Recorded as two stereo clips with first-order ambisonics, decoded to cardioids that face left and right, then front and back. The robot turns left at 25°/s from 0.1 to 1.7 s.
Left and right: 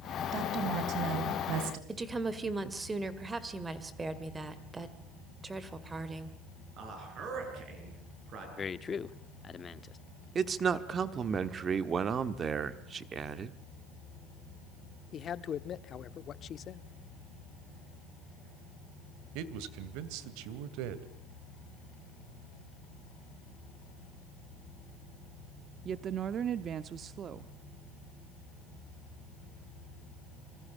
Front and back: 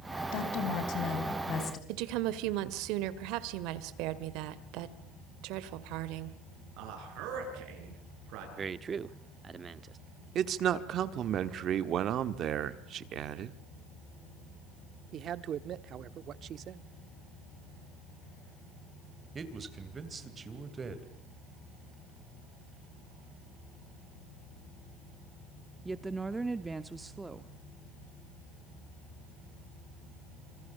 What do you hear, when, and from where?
0.3 s a woman speaking: 30° right, 3.5 m; by 1.8 s 65° right, 3.5 m
1.9 s a woman speaking: 165° right, 1.8 m
6.8 s a man speaking: 145° right, 8.5 m
8.6 s a man speaking: 135° left, 0.7 m
10.3 s a man speaking: 145° right, 1.2 m
15.1 s a man speaking: 140° left, 0.9 m
19.4 s a man speaking: 110° right, 2.5 m
25.9 s a woman speaking: 110° right, 0.7 m